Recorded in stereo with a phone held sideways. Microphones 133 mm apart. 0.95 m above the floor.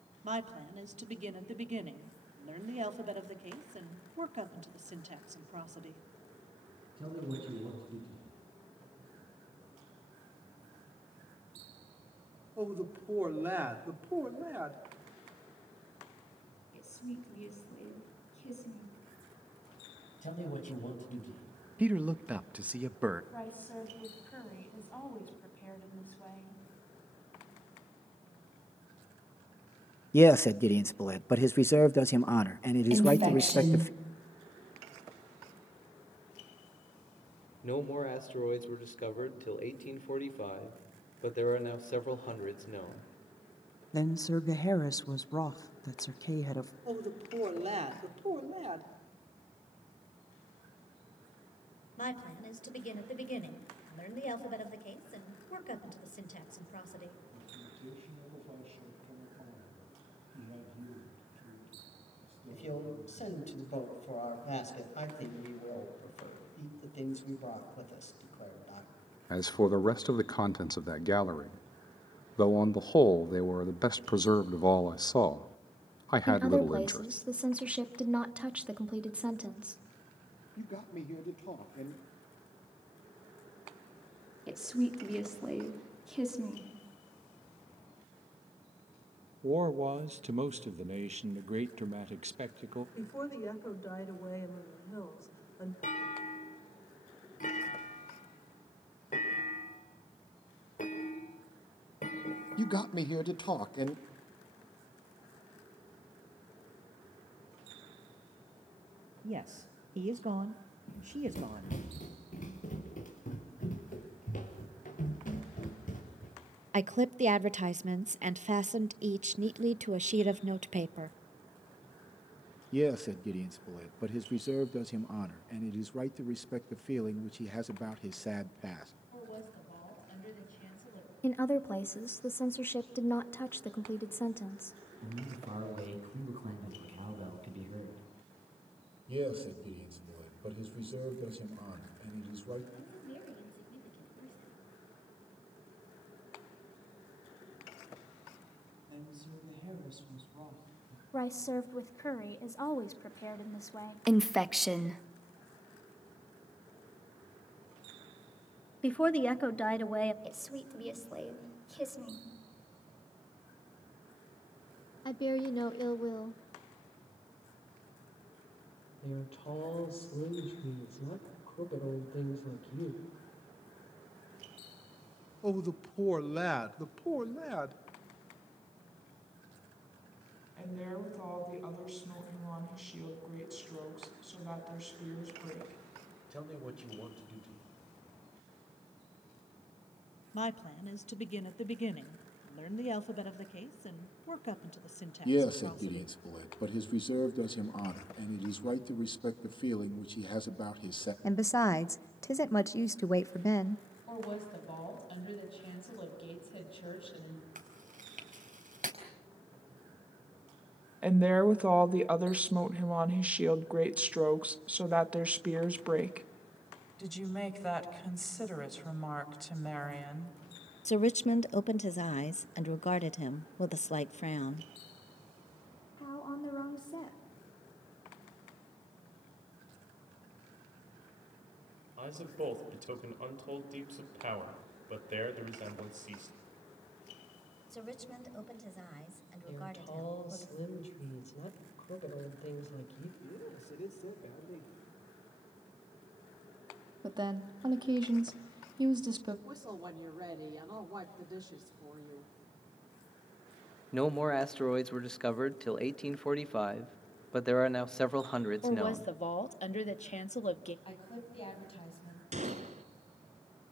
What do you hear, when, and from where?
0.2 s a woman speaking: 60° right (ahead or behind), 2.5 m
7.0 s a man speaking: 40° right (ahead or behind), 8.5 m
12.6 s a man speaking: 15° right (ahead or behind), 2.5 m
16.7 s a woman speaking: 60° left (ahead or behind), 8 m
20.2 s a man speaking: 70° left (ahead or behind), 5 m
21.8 s a man speaking: 10° right (ahead or behind), 0.7 m
23.3 s a woman speaking: 10° left (ahead or behind), 6.5 m
30.1 s a man speaking: 20° left (ahead or behind), 0.6 m
32.9 s a woman speaking: 50° right (ahead or behind), 7 m
37.6 s a man speaking: 75° left (ahead or behind), 2.5 m
43.9 s a woman speaking: 25° left (ahead or behind), 0.9 m
46.9 s a man speaking: 55° right (ahead or behind), 3 m
52.0 s a woman speaking: 80° left, 3.5 m
57.3 s a man speaking: 50° right (ahead or behind), 7.5 m
62.5 s a man speaking: 60° left (ahead or behind), 5.5 m
69.3 s a man speaking: 30° left (ahead or behind), 0.8 m
76.3 s a woman speaking: 10° right (ahead or behind), 1.7 m
80.6 s a man speaking: 65° left (ahead or behind), 1.5 m
84.5 s a woman speaking: 5° right (ahead or behind), 2.5 m
89.4 s a man speaking: 60° right (ahead or behind), 1.0 m
93.0 s a woman speaking: 20° left (ahead or behind), 4 m
95.8 s a clunk: 75° left (ahead or behind), 4.5 m
102.6 s a man speaking: 35° left (ahead or behind), 1.0 m
109.2 s a man speaking: 70° right (ahead or behind), 1.0 m
110.9 s running footsteps: 75° left (ahead or behind), 4 m; by 116.3 s 80° left, 6.5 m
116.7 s a woman speaking: 65° right (ahead or behind), 0.6 m
122.7 s a man speaking: centre (ahead or behind), 0.6 m
129.1 s a woman speaking: 85° left, 8 m
131.2 s a woman speaking: 15° left (ahead or behind), 1.7 m
135.0 s a man speaking: 55° right (ahead or behind), 10 m
139.1 s a man speaking: 45° right (ahead or behind), 5 m
142.7 s a woman speaking: 90° left, 7.5 m
148.9 s a woman speaking: 35° right (ahead or behind), 8 m
151.1 s a woman speaking: 25° left (ahead or behind), 1.4 m
154.1 s a woman speaking: centre (ahead or behind), 1.0 m
158.8 s a woman speaking: 10° left (ahead or behind), 1.4 m
160.2 s a woman speaking: centre (ahead or behind), 4 m
165.1 s a woman speaking: 35° left (ahead or behind), 0.8 m
169.0 s a woman speaking: 50° left (ahead or behind), 4 m
175.4 s a man speaking: centre (ahead or behind), 0.8 m
180.6 s a woman speaking: centre (ahead or behind), 7.5 m
186.3 s a man speaking: 5° right (ahead or behind), 4.5 m
190.3 s a woman speaking: 60° left (ahead or behind), 1.1 m
195.2 s a man speaking: 40° left (ahead or behind), 1.9 m
201.2 s a woman speaking: 25° left (ahead or behind), 0.9 m
204.1 s a woman speaking: 45° left (ahead or behind), 8 m
207.6 s chewing: 85° right, 4.5 m
211.0 s a woman speaking: 10° right (ahead or behind), 1.2 m
217.0 s a woman speaking: centre (ahead or behind), 5.5 m
220.8 s a woman speaking: 60° left (ahead or behind), 0.6 m
226.0 s a woman speaking: 35° left (ahead or behind), 3 m
232.0 s a man speaking: 75° right (ahead or behind), 5 m
237.7 s a woman speaking: centre (ahead or behind), 5 m
239.5 s a woman speaking: 55° left (ahead or behind), 4 m
243.2 s a man speaking: 60° left (ahead or behind), 3.5 m
247.0 s a woman speaking: 35° right (ahead or behind), 2 m
249.4 s a woman speaking: 30° right (ahead or behind), 3 m
253.9 s a man speaking: 5° left (ahead or behind), 1.1 m
258.6 s a woman speaking: 60° left (ahead or behind), 1.2 m
260.9 s a woman speaking: 45° left (ahead or behind), 8 m
262.3 s a gunshot: 65° right (ahead or behind), 1.9 m